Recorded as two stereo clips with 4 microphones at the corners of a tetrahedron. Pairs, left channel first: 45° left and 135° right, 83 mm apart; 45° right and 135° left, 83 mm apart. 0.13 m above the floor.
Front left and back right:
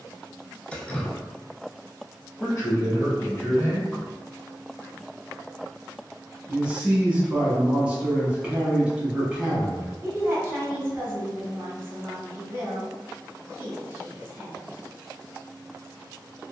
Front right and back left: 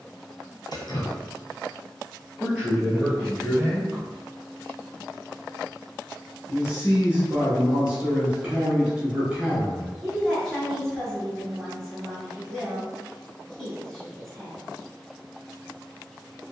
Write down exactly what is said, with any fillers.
Portrait internet. He is seized by the monster and carried to her cabin. Even that Chinese husband didn't want so long to Bill. He will shake his head.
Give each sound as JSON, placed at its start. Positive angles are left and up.
{"t": 0.7, "sound": "dripping", "azimuth_deg": -30, "distance_m": 0.6}
{"t": 2.4, "sound": "a man speaking", "azimuth_deg": 55, "distance_m": 1.2}
{"t": 6.5, "sound": "a man speaking", "azimuth_deg": -175, "distance_m": 1.0}
{"t": 10.0, "sound": "a woman speaking", "azimuth_deg": -130, "distance_m": 1.2}